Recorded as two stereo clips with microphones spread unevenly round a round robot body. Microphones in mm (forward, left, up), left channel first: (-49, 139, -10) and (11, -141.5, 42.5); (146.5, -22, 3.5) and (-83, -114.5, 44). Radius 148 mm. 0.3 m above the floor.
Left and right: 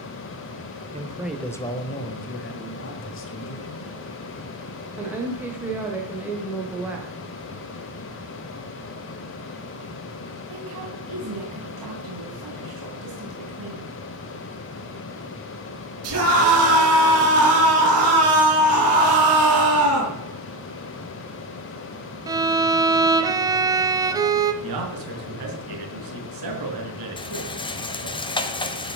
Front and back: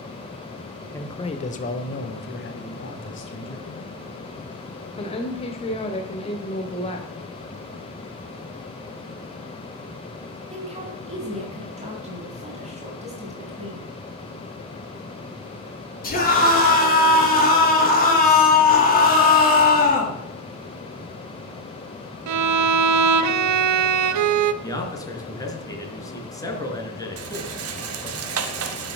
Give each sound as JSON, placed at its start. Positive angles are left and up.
{"t": 0.9, "sound": "a man speaking", "azimuth_deg": -10, "distance_m": 1.0}
{"t": 5.0, "sound": "a woman speaking", "azimuth_deg": 20, "distance_m": 1.4}
{"t": 10.5, "sound": "a woman speaking", "azimuth_deg": -90, "distance_m": 3.0}
{"t": 16.0, "sound": "a scream", "azimuth_deg": -30, "distance_m": 6.5}
{"t": 22.3, "sound": "a violin", "azimuth_deg": -160, "distance_m": 0.8}
{"t": 24.6, "sound": "a man speaking", "azimuth_deg": -55, "distance_m": 4.0}
{"t": 27.2, "sound": "a rattle", "azimuth_deg": 165, "distance_m": 1.2}